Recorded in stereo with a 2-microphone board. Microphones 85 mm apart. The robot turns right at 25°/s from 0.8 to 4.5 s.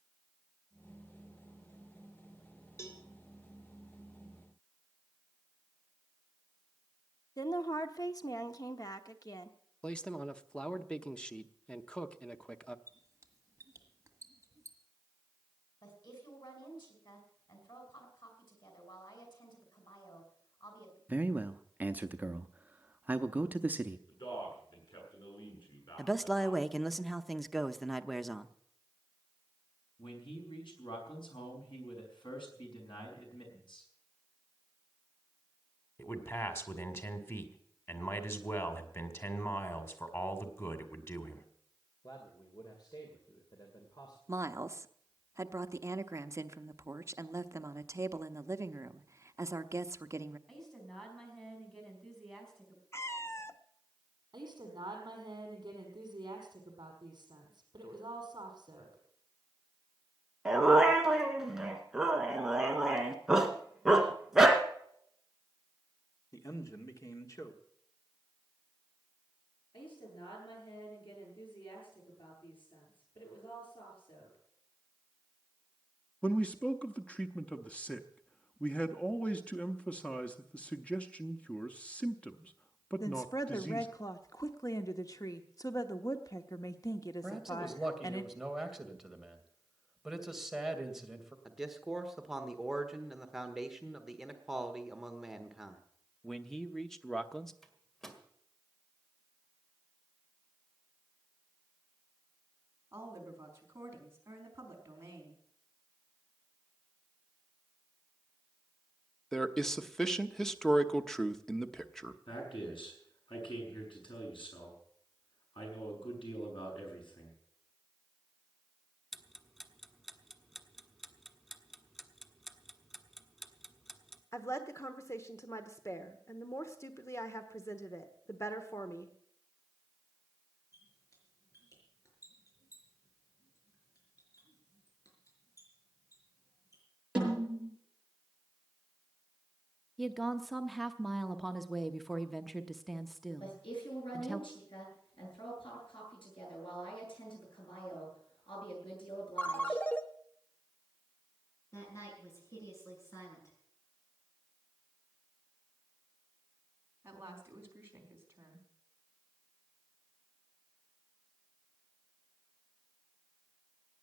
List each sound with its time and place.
2.8 s a cowbell: 35° left (ahead or behind), 2.5 m; by 3.0 s 30° left (ahead or behind), 2.5 m
7.4 s a woman speaking: 45° left (ahead or behind), 1.0 m
9.8 s a man speaking: 10° left (ahead or behind), 0.8 m
12.9 s a squeak: 35° right (ahead or behind), 1.5 m
15.8 s a woman speaking: 60° left (ahead or behind), 5.5 m
21.1 s a man speaking: 20° right (ahead or behind), 0.7 m
24.1 s a man speaking: 75° left (ahead or behind), 8.5 m
26.0 s a man speaking: centre (ahead or behind), 0.7 m
30.0 s a man speaking: 80° left, 4.5 m
36.0 s a man speaking: 35° left (ahead or behind), 2 m
42.0 s a man speaking: 55° left (ahead or behind), 2.5 m
44.3 s a woman speaking: 35° right (ahead or behind), 0.8 m
50.5 s a woman speaking: 5° left (ahead or behind), 5.5 m
52.9 s a cat meowing: 30° left (ahead or behind), 0.8 m
54.3 s a woman speaking: 60° right (ahead or behind), 6 m
60.5 s a dog barking: 5° right (ahead or behind), 1.7 m
66.3 s a man speaking: 40° left (ahead or behind), 1.7 m
69.7 s a woman speaking: 80° left, 9.5 m
76.2 s a man speaking: 15° left (ahead or behind), 0.7 m
83.0 s a woman speaking: 45° left (ahead or behind), 1.1 m
87.2 s a man speaking: 5° right (ahead or behind), 2.5 m
91.5 s a man speaking: 5° right (ahead or behind), 1.2 m
96.2 s a man speaking: 5° left (ahead or behind), 0.9 m
97.6 s a microwave: 5° left (ahead or behind), 2.0 m
102.9 s a woman speaking: 30° right (ahead or behind), 4.5 m
109.3 s a man speaking: 5° left (ahead or behind), 0.9 m
112.3 s a man speaking: 80° left, 6.5 m
119.1 s ticking: 5° left (ahead or behind), 1.3 m
124.3 s a woman speaking: 35° left (ahead or behind), 1.2 m
130.7 s a squeak: 45° left (ahead or behind), 6 m
137.2 s a snare drum: 10° right (ahead or behind), 7.5 m
140.0 s a woman speaking: centre (ahead or behind), 0.9 m
143.4 s a woman speaking: 85° left, 9 m
149.4 s a ringtone: 20° left (ahead or behind), 1.0 m
151.7 s a woman speaking: 35° left (ahead or behind), 8 m
157.0 s a woman speaking: 30° right (ahead or behind), 4 m